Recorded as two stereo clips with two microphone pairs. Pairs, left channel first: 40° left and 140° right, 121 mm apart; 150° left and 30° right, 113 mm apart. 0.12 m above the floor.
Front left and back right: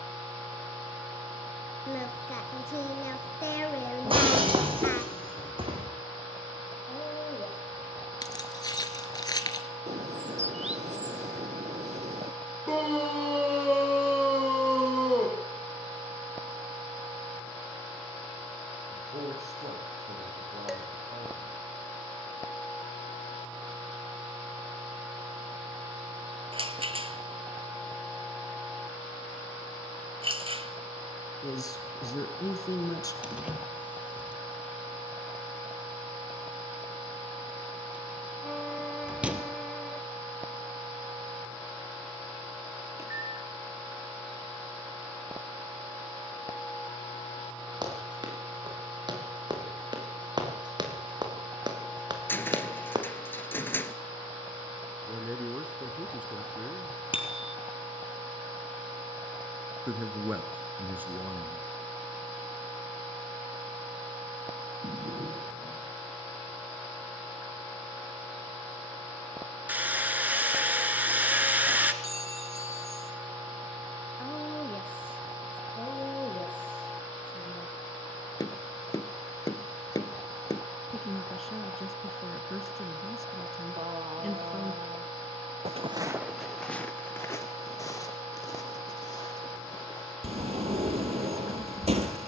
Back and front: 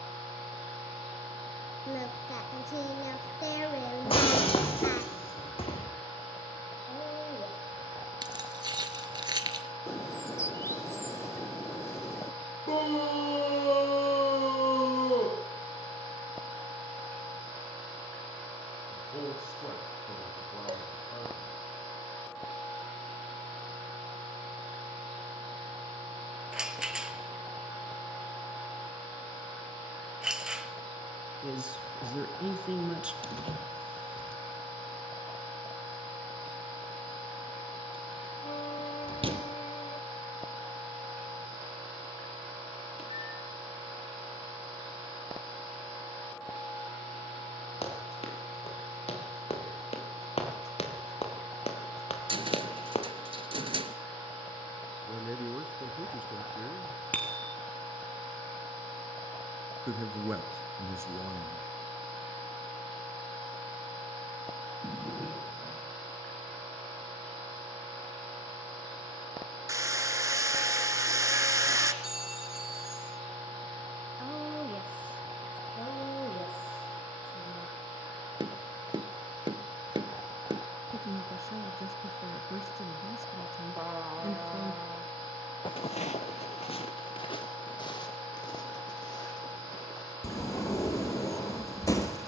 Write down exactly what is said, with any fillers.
Look at the chin up there, really nice. Oh yeah. Full start to the ground. Is, is there anything much? Well, maybe worse for Coach's truck there. Could have wept in his wine. Oh yes, oh yes. Someone picking up a shell just before it bursts in a hospital tent, and from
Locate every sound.
1.9 s singing: 100° left, 1.5 m
4.0 s breaking glass: straight behind, 3.5 m
6.9 s a woman speaking: 95° left, 4.5 m
8.2 s keys jangling: straight ahead, 1.1 m
9.9 s a bird: 145° right, 1.1 m
12.7 s a scream: 140° left, 7 m
18.9 s a man speaking: 145° right, 6.5 m
20.7 s dishes clattering: 50° right, 1.5 m
26.5 s a rattle: 115° right, 1.1 m
31.4 s a man speaking: 40° left, 1.5 m
33.2 s a door slam: 60° right, 2.5 m
38.4 s a violin: 130° left, 1.7 m
43.0 s a microwave: 155° left, 2.5 m
47.8 s running footsteps: 170° left, 6.5 m
52.3 s a cupboard door: 25° right, 0.8 m
55.0 s a man speaking: 75° right, 1.2 m
57.1 s a bicycle bell: 75° left, 2.5 m
59.9 s a man speaking: 75° right, 1.2 m
64.8 s a drawer: 115° right, 5.5 m
69.7 s hammering: 70° right, 1.7 m
72.0 s a clink: 115° right, 3 m
74.2 s a woman speaking: 20° left, 1.1 m
75.8 s a woman speaking: 120° left, 4 m
78.4 s tapping: straight ahead, 1.0 m
80.9 s a woman speaking: 40° right, 1.3 m
83.7 s a trumpet: 105° right, 0.9 m
85.7 s footsteps: 165° right, 0.7 m; by 90.1 s 95° left, 5 m
90.2 s a sliding door: 155° right, 1.9 m